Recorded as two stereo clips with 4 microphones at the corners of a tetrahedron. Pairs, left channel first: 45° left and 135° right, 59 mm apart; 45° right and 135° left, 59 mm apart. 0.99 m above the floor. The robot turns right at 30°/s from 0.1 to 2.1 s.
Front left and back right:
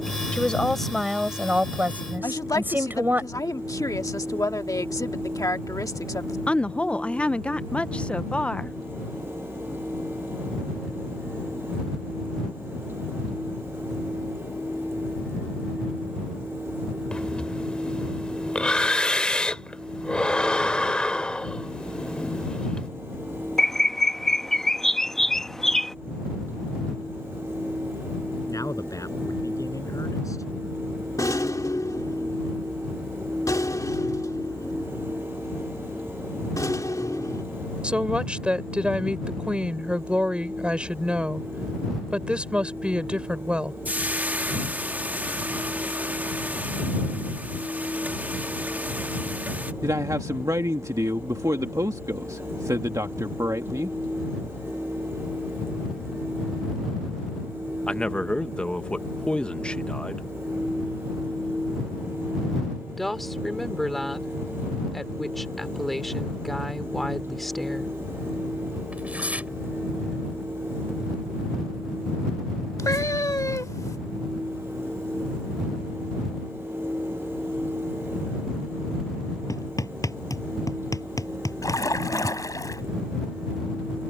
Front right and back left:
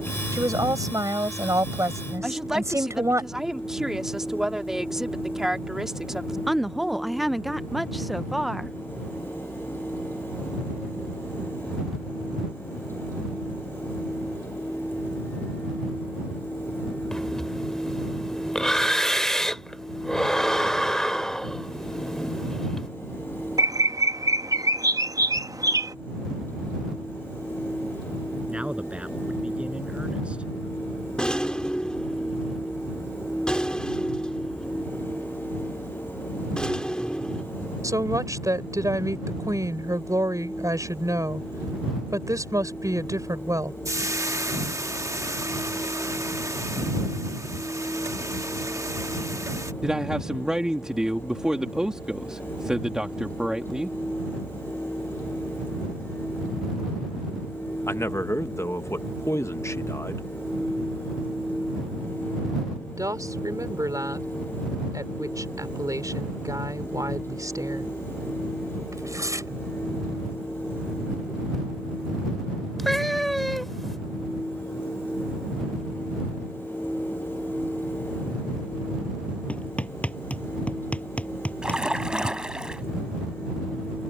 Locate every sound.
0.3 s a woman speaking: 115° left; by 3.2 s 170° left
2.2 s a woman speaking: 55° left
6.5 s a woman speaking: 55° left
17.1 s breathing: 15° left
23.6 s a bird: 130° left
28.5 s a man speaking: 65° left
31.2 s a rattle: 30° left
37.8 s a woman speaking: 155° left
43.9 s frying: 165° left
49.8 s a man speaking: 145° right
57.9 s a man speaking: 25° right
63.0 s a woman speaking: 130° left
68.9 s tearing paper: 160° left
72.8 s a cat meowing: 40° left
79.5 s hammering: 25° left
81.6 s a splash: 60° left